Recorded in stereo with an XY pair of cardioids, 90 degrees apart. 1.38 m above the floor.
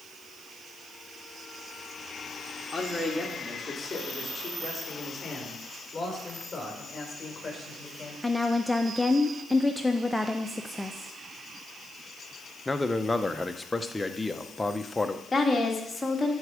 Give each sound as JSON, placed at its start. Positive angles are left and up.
{"t": 2.7, "sound": "a man speaking", "azimuth_deg": 20, "distance_m": 2.5}
{"t": 8.2, "sound": "a woman speaking", "azimuth_deg": 5, "distance_m": 0.7}
{"t": 12.7, "sound": "a man speaking", "azimuth_deg": 15, "distance_m": 0.8}
{"t": 15.3, "sound": "a woman speaking", "azimuth_deg": 25, "distance_m": 2.0}